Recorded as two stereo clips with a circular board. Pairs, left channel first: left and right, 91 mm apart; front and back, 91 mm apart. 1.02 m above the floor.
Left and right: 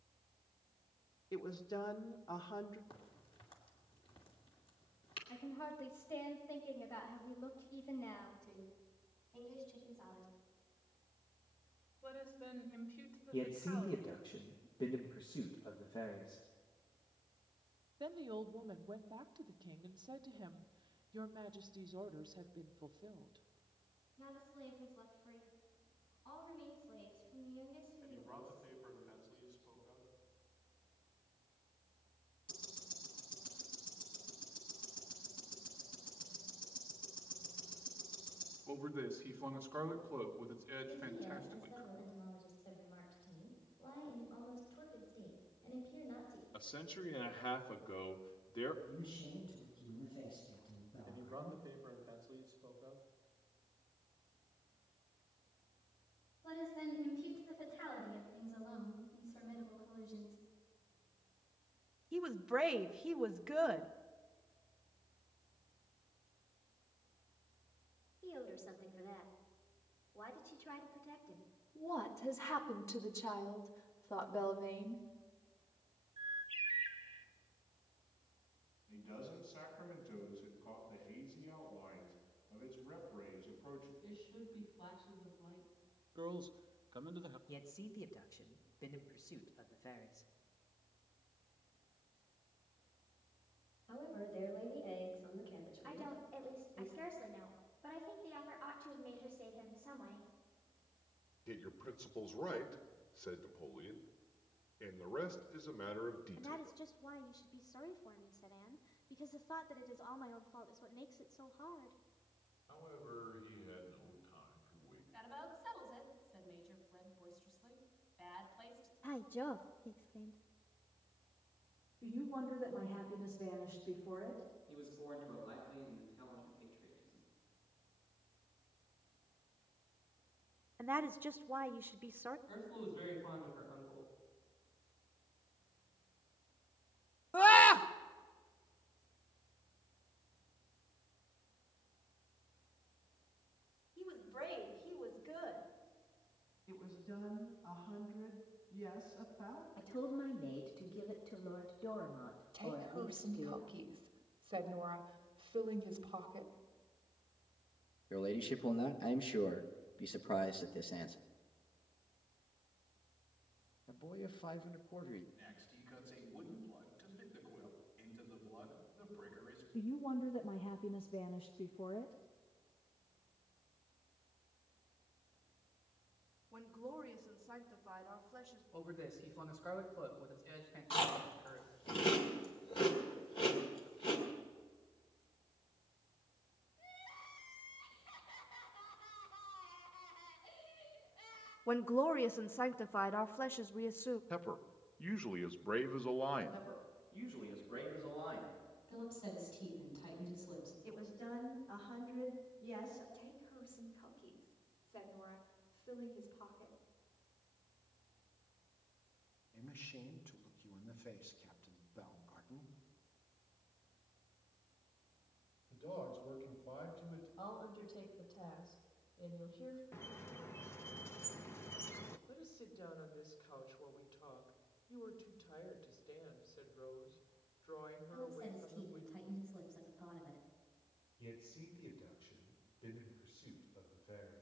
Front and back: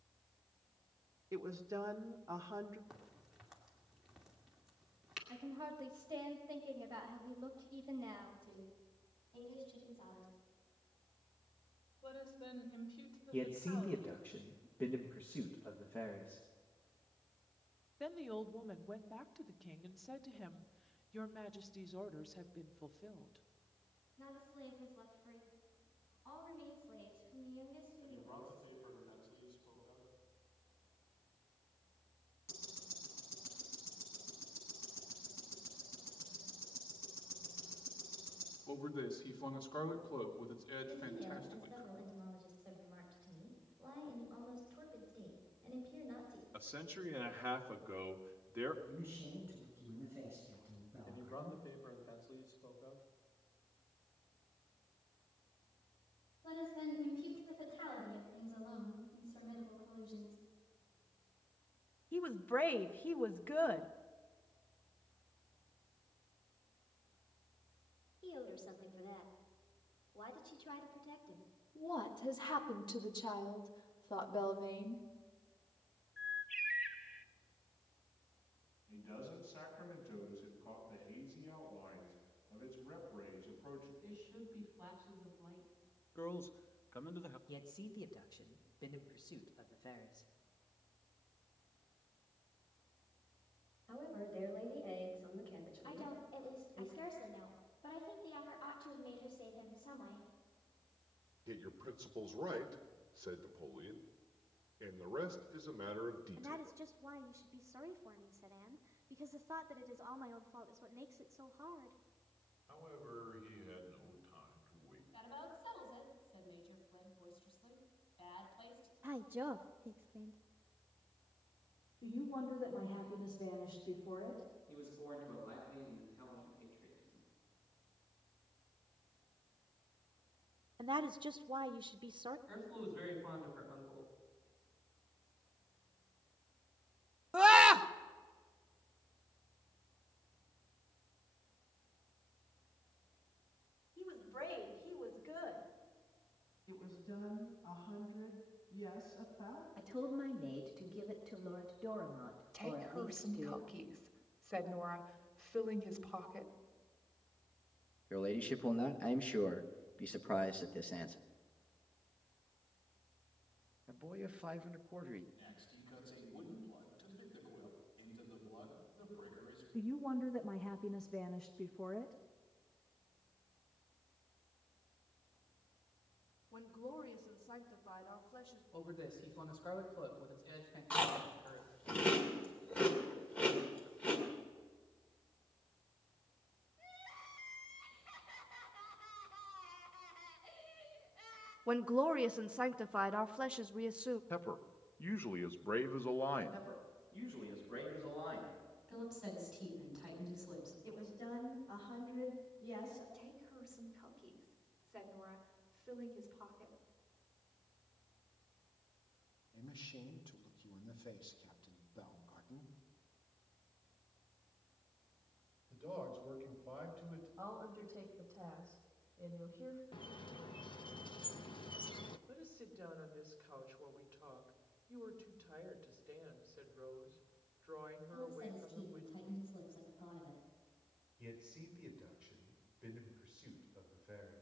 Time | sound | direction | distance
1.3 | a woman speaking | 130° left | 1.1 m
2.9 | a crack | 95° left | 2.5 m
5.3 | a woman speaking | 125° left | 2 m
8.4 | a woman speaking | 10° left | 6.5 m
12.0 | a woman speaking | 15° left | 3.5 m
13.3 | a man speaking | 65° left | 1.5 m
18.0 | a woman speaking | 90° right | 0.9 m
24.2 | a woman speaking | 65° left | 8.5 m
28.0 | a man speaking | 20° left | 7 m
32.5 | ticking | 60° left | 9 m
38.7 | a man speaking | 25° right | 1.9 m
40.9 | a woman speaking | 100° left | 4 m
46.5 | a man speaking | 115° left | 1.4 m
48.9 | a man speaking | 115° left | 6.5 m
51.1 | a man speaking | 45° right | 1.8 m
56.4 | a woman speaking | 45° left | 5.5 m
62.1 | a woman speaking | 20° right | 0.7 m
68.2 | a woman speaking | 30° left | 3 m
71.8 | a woman speaking | 35° left | 1.9 m
76.2 | a bird | 95° right | 1.1 m
78.9 | a man speaking | 60° left | 7 m
84.0 | a woman speaking | 105° left | 9 m
86.2 | a man speaking | 60° right | 0.9 m
87.5 | a man speaking | 40° left | 1.3 m
93.9 | a woman speaking | 75° left | 6.5 m
95.8 | a woman speaking | 10° left | 3.5 m
101.5 | a man speaking | 135° left | 1.3 m
106.4 | a woman speaking | 130° left | 0.9 m
112.7 | a man speaking | 95° left | 5.5 m
115.1 | a woman speaking | 5° left | 5.5 m
119.0 | a woman speaking | 135° left | 0.6 m
122.0 | a woman speaking | 30° left | 2.5 m
124.7 | a man speaking | 65° left | 8 m
130.8 | a woman speaking | 155° right | 0.6 m
132.5 | a man speaking | 95° left | 8.5 m
137.3 | a scream | 125° left | 0.6 m
144.0 | a woman speaking | 60° left | 4 m
146.7 | a woman speaking | 40° left | 7.5 m
149.8 | a woman speaking | 100° left | 1.7 m
152.5 | a woman speaking | 85° right | 1.6 m
158.1 | a man speaking | 75° left | 1.2 m
163.9 | a man speaking | 105° left | 0.8 m
165.3 | a man speaking | 25° left | 7.5 m
169.7 | a woman speaking | 85° left | 0.8 m
176.5 | a woman speaking | 5° right | 2 m
178.7 | a man speaking | 35° left | 4.5 m
180.9 | chewing | 75° left | 2 m
186.8 | crying | 80° left | 2.5 m
191.7 | a woman speaking | 120° left | 0.6 m
194.3 | a man speaking | 25° left | 0.8 m
196.5 | a man speaking | 70° left | 7.5 m
198.9 | a woman speaking | 95° left | 6.5 m
200.8 | a woman speaking | 55° left | 6 m
203.1 | a woman speaking | 95° left | 4 m
209.5 | a man speaking | 25° left | 2.0 m
215.7 | a man speaking | 100° left | 4.5 m
217.4 | a woman speaking | 120° left | 5.5 m
219.9 | a squeak | 30° left | 0.6 m
222.3 | a woman speaking | 115° left | 2.5 m
228.1 | a woman speaking | 5° left | 5.5 m
231.2 | a man speaking | 100° left | 4 m